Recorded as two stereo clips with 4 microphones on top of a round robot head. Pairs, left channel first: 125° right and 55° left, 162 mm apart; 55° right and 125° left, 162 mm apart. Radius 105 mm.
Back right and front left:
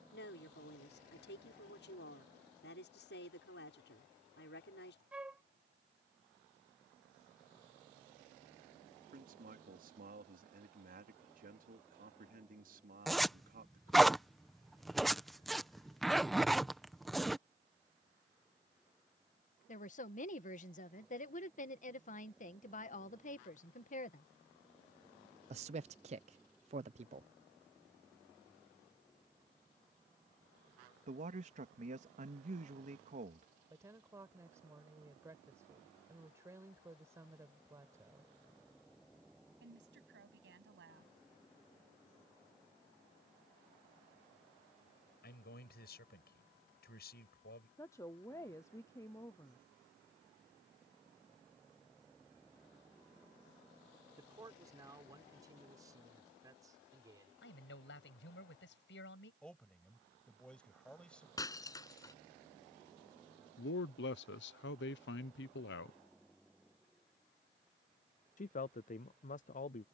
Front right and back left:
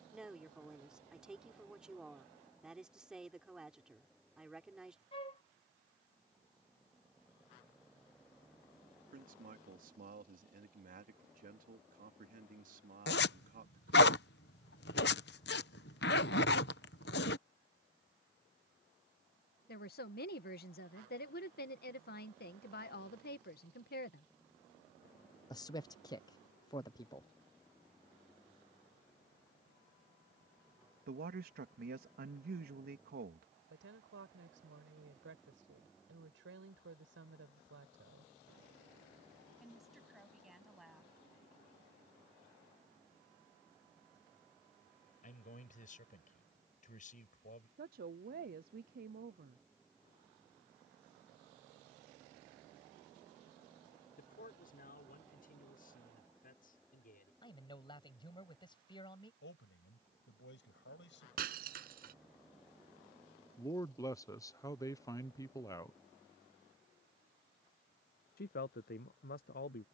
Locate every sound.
0.1 s a woman speaking: 145° right
5.1 s a flute: 25° right
9.1 s a man speaking: 90° left
13.1 s a zipper: 35° right
19.7 s a woman speaking: 85° right
25.5 s a man speaking: 10° left
31.1 s a man speaking: 100° left
33.7 s a woman speaking: 130° left
39.6 s a woman speaking: 40° left
45.2 s a man speaking: 100° right
47.8 s a woman speaking: 160° left
54.2 s a man speaking: 15° right
57.4 s a man speaking: 115° right
59.4 s a man speaking: 45° right
61.4 s breaking glass: 165° left
63.6 s a man speaking: 125° right
68.4 s a man speaking: 85° right